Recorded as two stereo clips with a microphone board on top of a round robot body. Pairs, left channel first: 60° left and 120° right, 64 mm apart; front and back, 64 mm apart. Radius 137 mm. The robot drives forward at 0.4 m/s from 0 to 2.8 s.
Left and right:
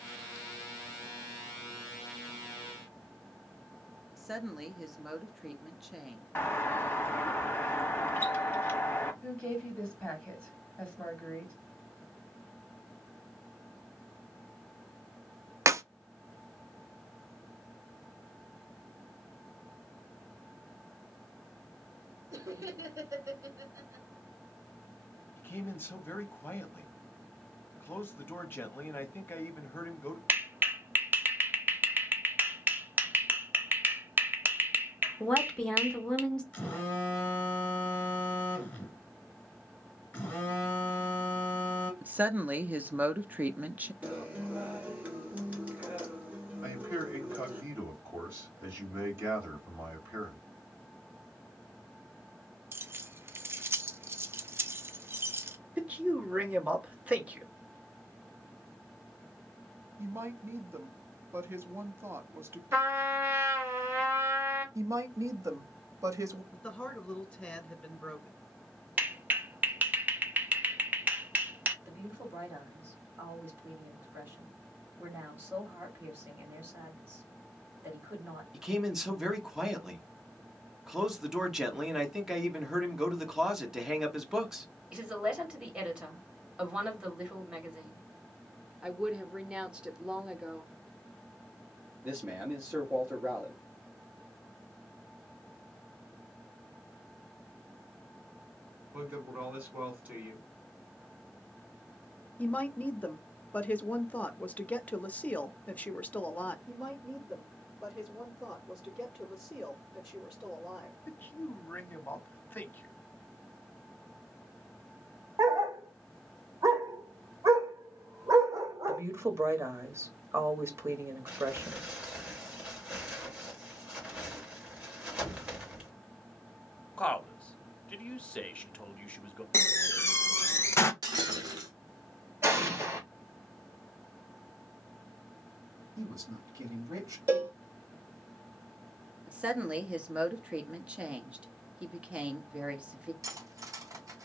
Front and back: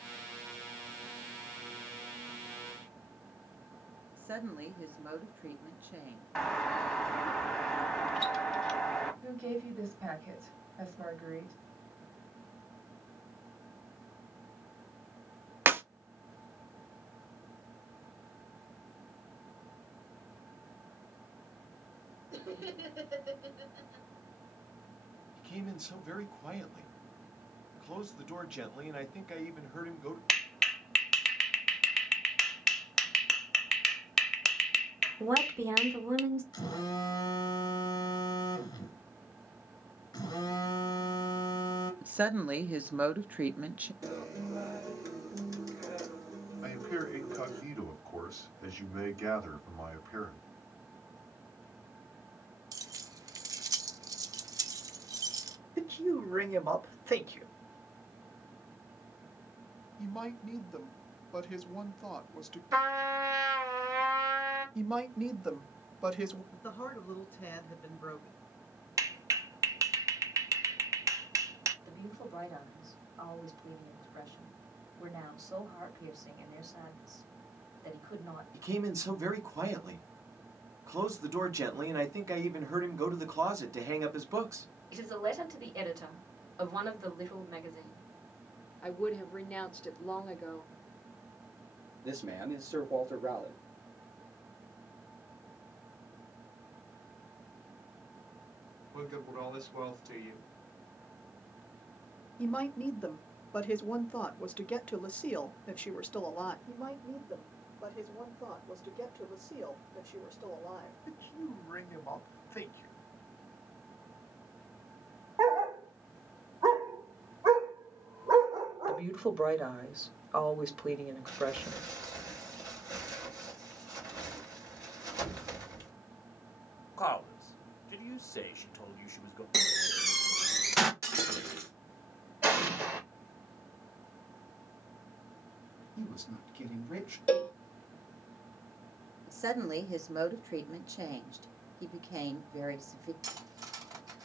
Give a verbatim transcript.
Suddenly, his mode of treatment changed. Who gave you this packet? asked Marguerite. He came in so very quietly. Closed the door gently, and I think I even heard him go to... What beyond the woman's... Suddenly, his mode of treatment changed. I appear incognito, of course, as you may gather from my appearance. Did you ring him up? Thank you. He might need them, but his one thought was to... He might need them, but his... The heart of little Tad had been broken. The beautiful bright eyes, always pleading expression, were now so heart-piercing in their sadness that he could not... He came in so very quietly. Closed the door gently, and I think I even heard him go to the closet to hang up his books. It is a letter to the editor of one of the little magazines. I would have renounced it long ago. This man is Sir Walter Raleigh. What good would all this wealth to you? He might need them, but his one thought was to get to Lucille if she were still alive. He might need them, but his one thought was to get to Lucille if she were still alive. Did you ring him up? Thank you. The beautiful bright eyes, always pleading in expression. Carlos, did you say she told you she was going... He was not getting rich. Suddenly, his mode of treatment changed. He became very severe.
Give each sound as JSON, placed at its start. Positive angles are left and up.
{"t": 4.1, "sound": "a woman speaking", "azimuth_deg": 155, "distance_m": 0.8}
{"t": 6.3, "sound": "a doorbell", "azimuth_deg": 80, "distance_m": 1.1}
{"t": 9.2, "sound": "a woman speaking", "azimuth_deg": 130, "distance_m": 1.8}
{"t": 15.7, "sound": "a clap", "azimuth_deg": -135, "distance_m": 0.6}
{"t": 22.3, "sound": "laughter", "azimuth_deg": -145, "distance_m": 1.5}
{"t": 25.4, "sound": "a man speaking", "azimuth_deg": 105, "distance_m": 1.2}
{"t": 30.3, "sound": "a clap", "azimuth_deg": -80, "distance_m": 0.9}
{"t": 35.2, "sound": "a woman speaking", "azimuth_deg": 135, "distance_m": 1.3}
{"t": 36.5, "sound": "a phone buzzing", "azimuth_deg": -5, "distance_m": 0.7}
{"t": 42.0, "sound": "a woman speaking", "azimuth_deg": -145, "distance_m": 0.7}
{"t": 44.0, "sound": "a guitar", "azimuth_deg": 175, "distance_m": 1.6}
{"t": 46.6, "sound": "a man speaking", "azimuth_deg": -170, "distance_m": 2.5}
{"t": 52.7, "sound": "keys jangling", "azimuth_deg": -170, "distance_m": 0.6}
{"t": 55.8, "sound": "a man speaking", "azimuth_deg": 180, "distance_m": 1.4}
{"t": 60.0, "sound": "a woman speaking", "azimuth_deg": -85, "distance_m": 0.9}
{"t": 62.7, "sound": "a trumpet", "azimuth_deg": -165, "distance_m": 1.6}
{"t": 64.8, "sound": "a woman speaking", "azimuth_deg": -105, "distance_m": 0.9}
{"t": 66.5, "sound": "a man speaking", "azimuth_deg": 5, "distance_m": 1.3}
{"t": 69.0, "sound": "a clap", "azimuth_deg": 180, "distance_m": 0.9}
{"t": 71.8, "sound": "a woman speaking", "azimuth_deg": -175, "distance_m": 2.5}
{"t": 78.5, "sound": "a man speaking", "azimuth_deg": 160, "distance_m": 1.2}
{"t": 84.9, "sound": "a woman speaking", "azimuth_deg": 165, "distance_m": 2.0}
{"t": 88.8, "sound": "a woman speaking", "azimuth_deg": -55, "distance_m": 0.8}
{"t": 92.0, "sound": "a man speaking", "azimuth_deg": 180, "distance_m": 1.3}
{"t": 98.9, "sound": "a man speaking", "azimuth_deg": 175, "distance_m": 2.5}
{"t": 102.4, "sound": "a woman speaking", "azimuth_deg": 35, "distance_m": 0.6}
{"t": 106.7, "sound": "a woman speaking", "azimuth_deg": 175, "distance_m": 1.8}
{"t": 111.1, "sound": "a man speaking", "azimuth_deg": 20, "distance_m": 0.8}
{"t": 115.4, "sound": "a dog barking", "azimuth_deg": -160, "distance_m": 0.9}
{"t": 118.9, "sound": "a woman speaking", "azimuth_deg": -120, "distance_m": 1.2}
{"t": 121.3, "sound": "crumpling", "azimuth_deg": 170, "distance_m": 2.0}
{"t": 127.0, "sound": "a man speaking", "azimuth_deg": -5, "distance_m": 0.8}
{"t": 129.5, "sound": "a door slam", "azimuth_deg": 90, "distance_m": 0.6}
{"t": 131.0, "sound": "breaking glass", "azimuth_deg": -135, "distance_m": 0.9}
{"t": 132.4, "sound": "an explosion", "azimuth_deg": -145, "distance_m": 1.7}
{"t": 136.0, "sound": "a woman speaking", "azimuth_deg": -140, "distance_m": 2.0}
{"t": 137.3, "sound": "a cowbell", "azimuth_deg": -70, "distance_m": 0.7}
{"t": 139.3, "sound": "a woman speaking", "azimuth_deg": 170, "distance_m": 1.0}
{"t": 143.2, "sound": "cutlery clinking", "azimuth_deg": -155, "distance_m": 1.2}